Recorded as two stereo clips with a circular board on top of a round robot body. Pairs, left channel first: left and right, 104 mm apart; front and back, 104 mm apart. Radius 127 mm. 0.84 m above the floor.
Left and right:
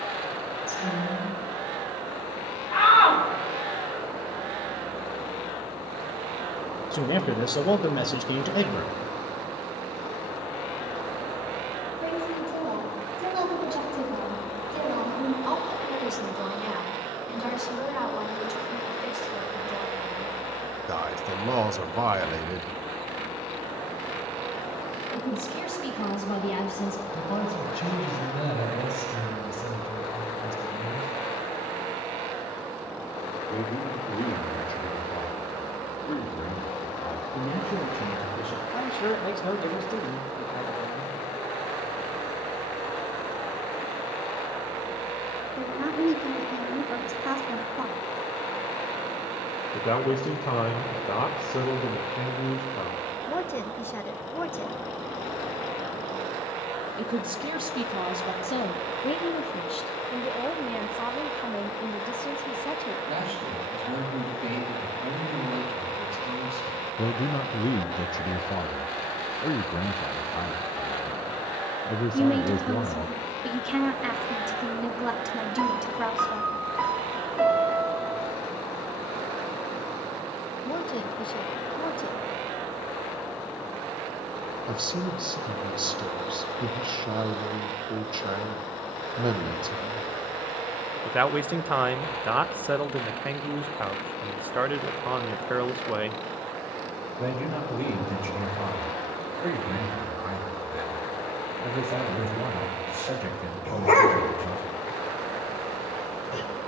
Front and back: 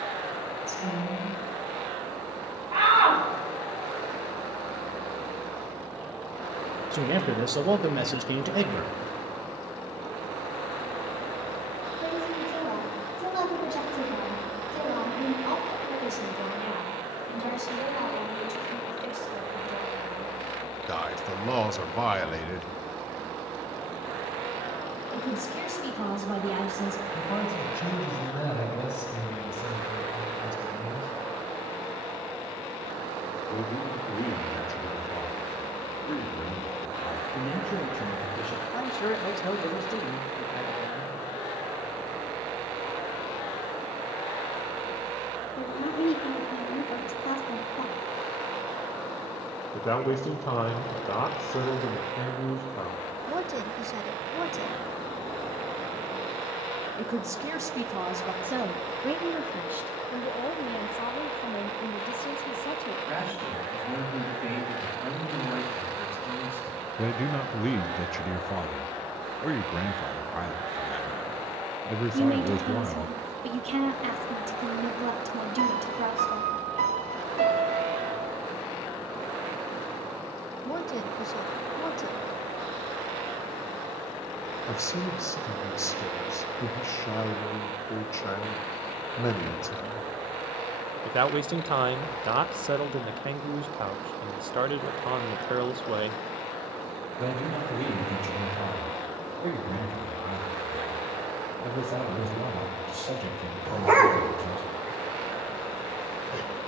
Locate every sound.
0.7 s a woman speaking: 120° left, 7.5 m
2.7 s a shout: 135° left, 7.5 m
6.9 s a man speaking: 135° left, 1.1 m
12.0 s a woman speaking: 135° right, 7.5 m
15.4 s a woman speaking: 175° right, 4 m
20.9 s a man speaking: 90° right, 0.9 m
25.1 s a woman speaking: 120° left, 4.5 m
27.1 s a man speaking: 70° left, 5 m
33.5 s a man speaking: 55° left, 2.5 m
37.3 s a man speaking: 80° left, 1.8 m
38.7 s a man speaking: 50° left, 1.8 m
45.6 s a woman speaking: 25° right, 1.4 m
49.8 s a man speaking: 55° left, 1.2 m
53.3 s a woman speaking: 145° left, 1.0 m
57.0 s a woman speaking: 120° right, 1.5 m
58.4 s a woman speaking: 110° left, 0.7 m
60.1 s a woman speaking: 15° left, 0.7 m
63.1 s a man speaking: 110° right, 5 m
67.0 s a man speaking: 85° left, 0.6 m
72.1 s a woman speaking: 175° right, 1.5 m
75.6 s a piano: 170° right, 0.7 m
80.7 s a woman speaking: 55° left, 1.2 m
84.7 s a man speaking: 55° right, 1.1 m
91.0 s a man speaking: 160° right, 0.6 m
97.2 s a man speaking: 160° right, 3.5 m
103.7 s a dog barking: 105° left, 2.0 m